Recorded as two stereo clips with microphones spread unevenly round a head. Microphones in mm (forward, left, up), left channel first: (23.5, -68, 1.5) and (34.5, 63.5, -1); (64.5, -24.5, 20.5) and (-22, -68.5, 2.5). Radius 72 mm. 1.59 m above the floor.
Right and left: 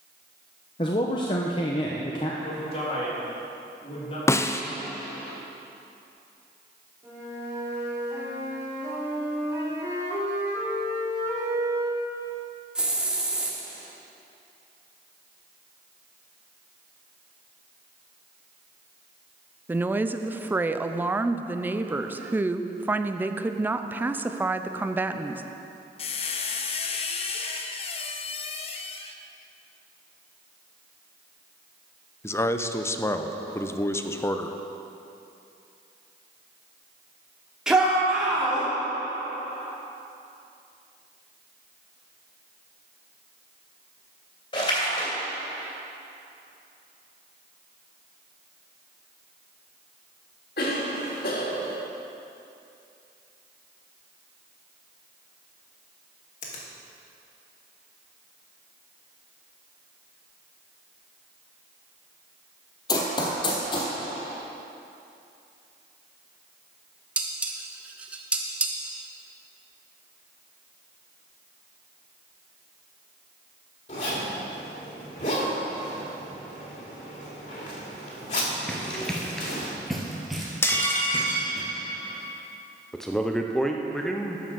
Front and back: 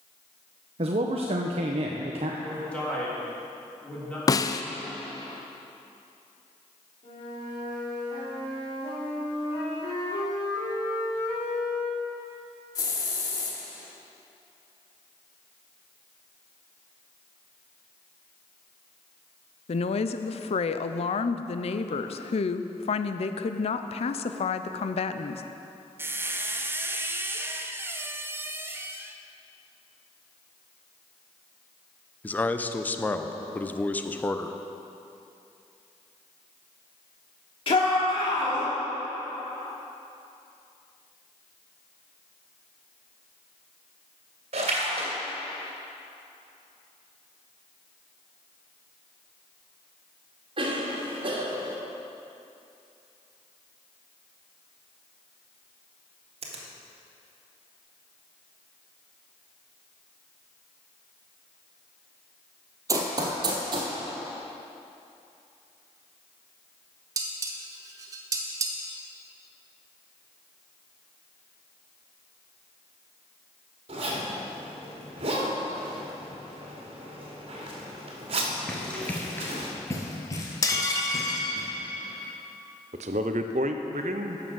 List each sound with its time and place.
0.8 s a man speaking: 145° right, 0.6 m
2.4 s a man speaking: 50° right, 3.5 m
4.3 s a snare drum: 25° right, 0.5 m
7.0 s a flute: 15° left, 3.5 m
12.8 s a hiss: straight ahead, 1.5 m
19.7 s a woman speaking: 10° left, 0.5 m
26.0 s a squeak: 85° right, 0.7 m
32.2 s a man speaking: 30° right, 0.5 m
37.7 s a shout: straight ahead, 3 m
44.5 s a splash: 150° right, 2.5 m
50.6 s a cough: 120° right, 2.5 m
56.4 s a finger snap: 130° right, 1.6 m
62.9 s running footsteps: 115° right, 1.8 m; by 63.9 s 130° right, 2 m
67.2 s dishes clattering: 160° left, 0.6 m
73.9 s a zipper: 130° right, 2.5 m
78.7 s running footsteps: 25° right, 1.7 m; by 81.6 s straight ahead, 3 m
80.6 s dishes clattering: 25° right, 1.5 m
82.9 s a man speaking: straight behind, 0.6 m